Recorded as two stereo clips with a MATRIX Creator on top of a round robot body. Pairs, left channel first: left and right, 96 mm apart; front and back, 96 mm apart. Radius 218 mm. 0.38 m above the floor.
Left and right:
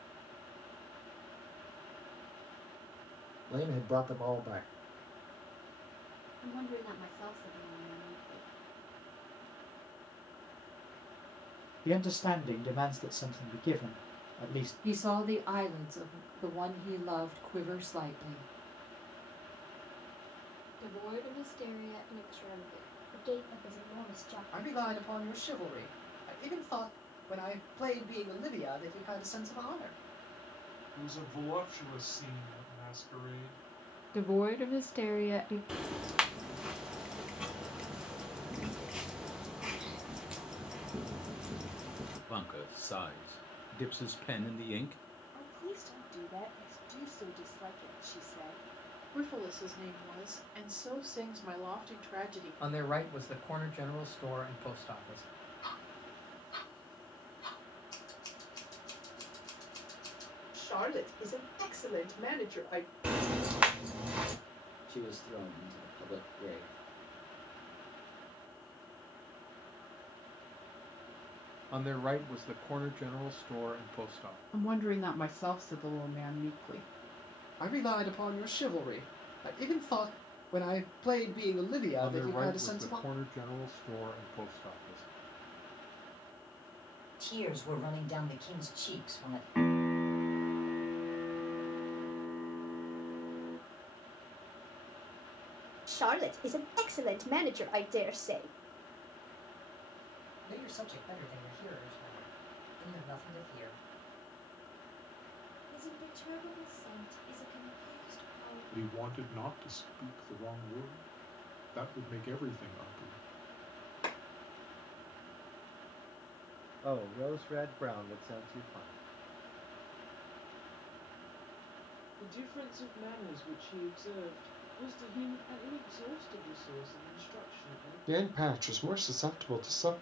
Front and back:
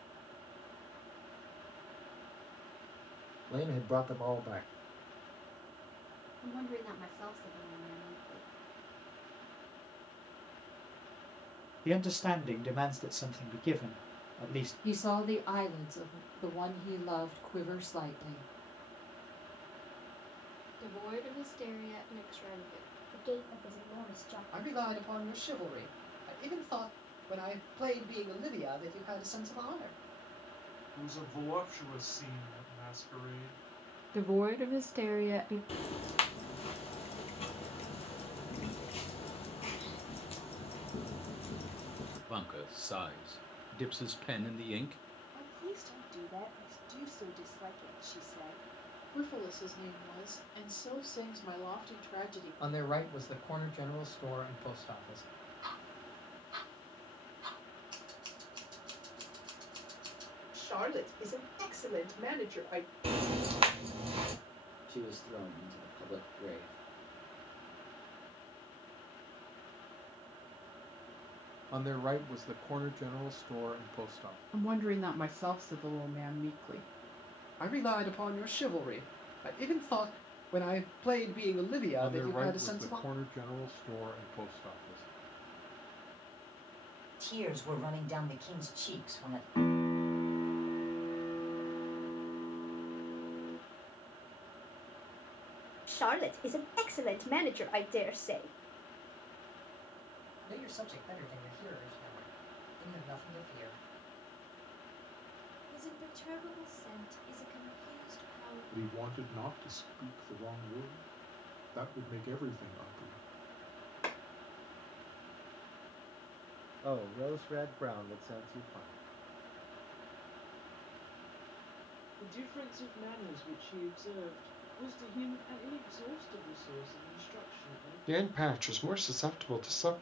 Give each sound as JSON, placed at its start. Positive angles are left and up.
{"t": 3.5, "sound": "a man speaking", "azimuth_deg": -115, "distance_m": 1.6}
{"t": 6.4, "sound": "a woman speaking", "azimuth_deg": 100, "distance_m": 1.8}
{"t": 11.8, "sound": "a man speaking", "azimuth_deg": 100, "distance_m": 1.2}
{"t": 14.8, "sound": "a woman speaking", "azimuth_deg": -40, "distance_m": 1.6}
{"t": 20.8, "sound": "a woman speaking", "azimuth_deg": 95, "distance_m": 2.5}
{"t": 23.1, "sound": "a woman speaking", "azimuth_deg": 70, "distance_m": 1.3}
{"t": 24.5, "sound": "a man speaking", "azimuth_deg": 145, "distance_m": 1.7}
{"t": 30.9, "sound": "a man speaking", "azimuth_deg": 70, "distance_m": 2.5}
{"t": 34.1, "sound": "a woman speaking", "azimuth_deg": 140, "distance_m": 0.8}
{"t": 35.7, "sound": "ticking", "azimuth_deg": -10, "distance_m": 0.7}
{"t": 42.3, "sound": "a man speaking", "azimuth_deg": 115, "distance_m": 0.9}
{"t": 45.3, "sound": "a woman speaking", "azimuth_deg": 145, "distance_m": 1.5}
{"t": 49.1, "sound": "a woman speaking", "azimuth_deg": -15, "distance_m": 1.4}
{"t": 52.6, "sound": "a man speaking", "azimuth_deg": 25, "distance_m": 1.5}
{"t": 55.6, "sound": "ticking", "azimuth_deg": 125, "distance_m": 2.5}
{"t": 57.9, "sound": "scissors", "azimuth_deg": 140, "distance_m": 1.3}
{"t": 60.5, "sound": "a woman speaking", "azimuth_deg": 130, "distance_m": 1.9}
{"t": 63.0, "sound": "ticking", "azimuth_deg": -165, "distance_m": 1.1}
{"t": 64.9, "sound": "a man speaking", "azimuth_deg": 120, "distance_m": 1.8}
{"t": 71.7, "sound": "a man speaking", "azimuth_deg": -160, "distance_m": 0.9}
{"t": 74.5, "sound": "a woman speaking", "azimuth_deg": 135, "distance_m": 1.0}
{"t": 77.6, "sound": "a man speaking", "azimuth_deg": 70, "distance_m": 1.4}
{"t": 82.0, "sound": "a man speaking", "azimuth_deg": 65, "distance_m": 1.0}
{"t": 87.2, "sound": "a man speaking", "azimuth_deg": 115, "distance_m": 2.5}
{"t": 89.5, "sound": "a piano", "azimuth_deg": -5, "distance_m": 1.7}
{"t": 95.9, "sound": "a woman speaking", "azimuth_deg": -60, "distance_m": 1.1}
{"t": 100.5, "sound": "a man speaking", "azimuth_deg": 125, "distance_m": 2.5}
{"t": 105.7, "sound": "a woman speaking", "azimuth_deg": 85, "distance_m": 1.8}
{"t": 108.7, "sound": "a man speaking", "azimuth_deg": 170, "distance_m": 1.3}
{"t": 114.0, "sound": "a clap", "azimuth_deg": 65, "distance_m": 2.0}
{"t": 116.8, "sound": "a man speaking", "azimuth_deg": -150, "distance_m": 0.8}
{"t": 122.2, "sound": "a woman speaking", "azimuth_deg": 65, "distance_m": 2.5}
{"t": 128.1, "sound": "a man speaking", "azimuth_deg": -100, "distance_m": 1.0}